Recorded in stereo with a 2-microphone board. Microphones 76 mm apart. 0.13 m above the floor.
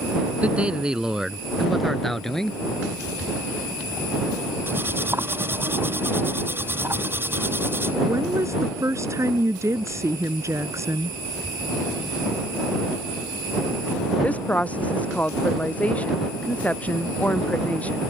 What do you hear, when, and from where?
0.4 s a man speaking: 20° right (ahead or behind); by 2.6 s 5° left (ahead or behind)
4.7 s cutlery clinking: 30° right (ahead or behind)
8.1 s a woman speaking: 40° right (ahead or behind)
14.2 s a woman speaking: 20° left (ahead or behind)